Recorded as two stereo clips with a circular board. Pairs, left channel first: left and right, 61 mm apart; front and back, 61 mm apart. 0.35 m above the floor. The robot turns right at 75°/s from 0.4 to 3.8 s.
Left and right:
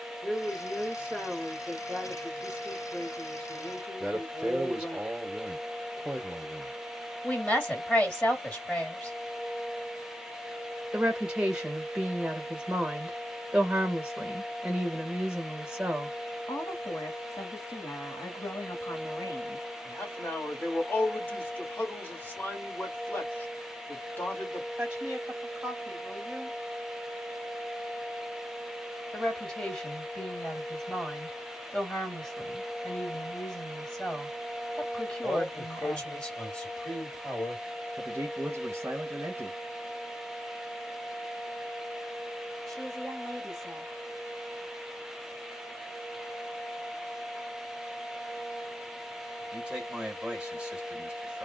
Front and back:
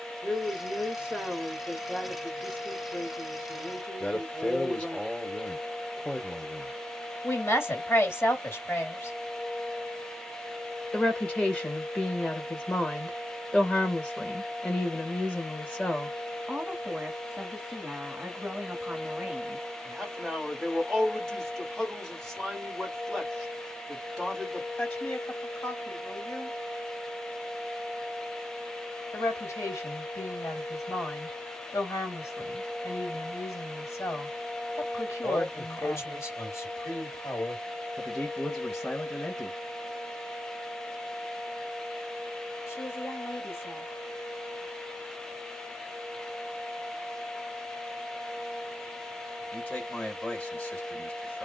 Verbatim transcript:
There was no sound but that of the distant breakers moving. That affair was all right, quite all right. We mustn't pray selfish prayers. The reputation of being out of his mind, though harmlessly, and even amusingly so. All the forests of the Sierra are growing upon the range. In half an hour they were all reduced to puddles of slimy wet flesh that dotted the... Fetch me a cup of coffee, will you? The reputation of being out of his mind, though harmlessly, and even amusingly so. What procured the consciousness of supreme power. But the deep woods were silent and empty. She is a young lady, sir. You take my advice, insisted Mister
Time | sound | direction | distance
0.2 | a woman speaking | 170° left | 1.2 m
4.0 | a man speaking | 40° right | 0.8 m
7.2 | a woman speaking | 30° left | 1.8 m
10.9 | a woman speaking | 30° right | 1.2 m
16.5 | a woman speaking | 110° left | 1.2 m
19.9 | a man speaking | 80° left | 1.5 m
24.8 | a woman speaking | 25° right | 1.8 m
29.1 | a woman speaking | 15° left | 2.0 m
35.2 | a man speaking | 20° left | 1.7 m
38.0 | a man speaking | 60° right | 1.1 m
42.7 | a woman speaking | 10° left | 1.5 m
49.5 | a man speaking | 30° right | 1.4 m